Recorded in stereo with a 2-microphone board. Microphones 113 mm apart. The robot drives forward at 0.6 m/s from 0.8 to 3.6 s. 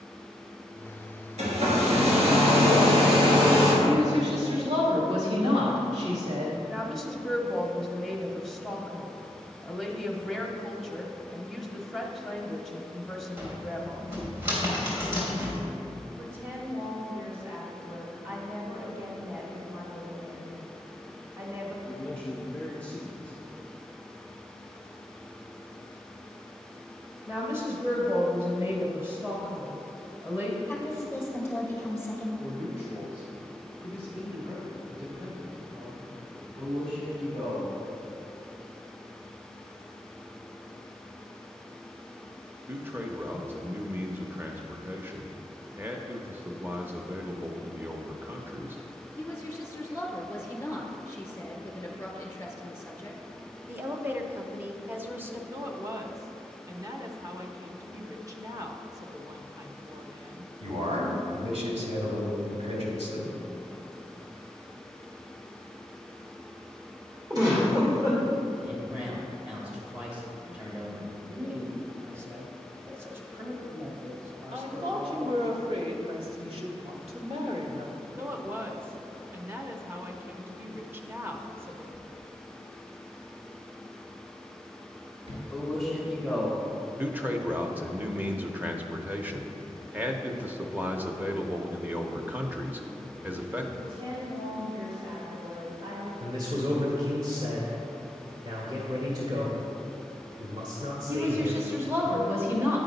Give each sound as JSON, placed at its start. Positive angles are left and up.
{"t": 1.4, "sound": "a hair dryer", "side_deg": -75, "distance_m": 1.9}
{"t": 3.8, "sound": "a woman speaking", "side_deg": -60, "distance_m": 1.6}
{"t": 6.7, "sound": "a woman speaking", "side_deg": 5, "distance_m": 1.0}
{"t": 13.4, "sound": "a cupboard door", "side_deg": -20, "distance_m": 2.5}
{"t": 16.2, "sound": "a woman speaking", "side_deg": -20, "distance_m": 1.8}
{"t": 21.9, "sound": "a man speaking", "side_deg": 15, "distance_m": 1.3}
{"t": 27.3, "sound": "a woman speaking", "side_deg": -20, "distance_m": 2.5}
{"t": 30.7, "sound": "a woman speaking", "side_deg": 15, "distance_m": 2.0}
{"t": 32.4, "sound": "a man speaking", "side_deg": -20, "distance_m": 1.4}
{"t": 36.3, "sound": "a man speaking", "side_deg": -65, "distance_m": 2.5}
{"t": 42.7, "sound": "a man speaking", "side_deg": -20, "distance_m": 0.6}
{"t": 49.2, "sound": "a woman speaking", "side_deg": 20, "distance_m": 1.3}
{"t": 53.7, "sound": "a woman speaking", "side_deg": -15, "distance_m": 0.6}
{"t": 55.5, "sound": "a woman speaking", "side_deg": -30, "distance_m": 0.7}
{"t": 60.6, "sound": "a man speaking", "side_deg": -70, "distance_m": 2.0}
{"t": 67.3, "sound": "a giggle", "side_deg": -35, "distance_m": 2.5}
{"t": 68.6, "sound": "a man speaking", "side_deg": -10, "distance_m": 2.5}
{"t": 71.2, "sound": "a man speaking", "side_deg": -20, "distance_m": 1.1}
{"t": 74.5, "sound": "a woman speaking", "side_deg": -50, "distance_m": 1.1}
{"t": 78.2, "sound": "a woman speaking", "side_deg": -20, "distance_m": 0.6}
{"t": 81.9, "sound": "a thud", "side_deg": -65, "distance_m": 2.5}
{"t": 85.3, "sound": "a man speaking", "side_deg": 0, "distance_m": 1.7}
{"t": 87.0, "sound": "a man speaking", "side_deg": -15, "distance_m": 0.6}
{"t": 93.8, "sound": "a woman speaking", "side_deg": -50, "distance_m": 2.0}
{"t": 96.2, "sound": "a man speaking", "side_deg": -45, "distance_m": 1.2}
{"t": 101.1, "sound": "a woman speaking", "side_deg": -20, "distance_m": 1.0}